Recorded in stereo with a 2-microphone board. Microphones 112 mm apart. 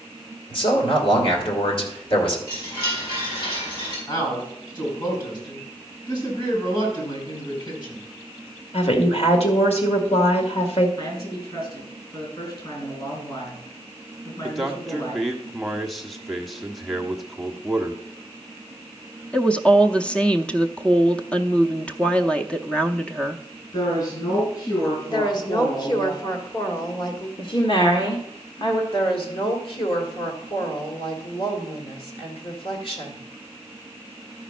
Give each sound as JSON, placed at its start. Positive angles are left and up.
{"t": 0.5, "sound": "a man speaking", "side_deg": 50, "distance_m": 2.5}
{"t": 2.5, "sound": "a chime", "side_deg": 45, "distance_m": 4.5}
{"t": 4.1, "sound": "a man speaking", "side_deg": 45, "distance_m": 4.5}
{"t": 8.7, "sound": "a woman speaking", "side_deg": 65, "distance_m": 2.0}
{"t": 11.0, "sound": "a man speaking", "side_deg": 40, "distance_m": 4.5}
{"t": 14.4, "sound": "a man speaking", "side_deg": 0, "distance_m": 1.1}
{"t": 19.3, "sound": "a woman speaking", "side_deg": 10, "distance_m": 0.6}
{"t": 23.7, "sound": "a woman speaking", "side_deg": 45, "distance_m": 5.0}
{"t": 25.1, "sound": "a woman speaking", "side_deg": 40, "distance_m": 1.8}
{"t": 27.4, "sound": "a woman speaking", "side_deg": 45, "distance_m": 1.5}
{"t": 28.9, "sound": "a woman speaking", "side_deg": 50, "distance_m": 2.0}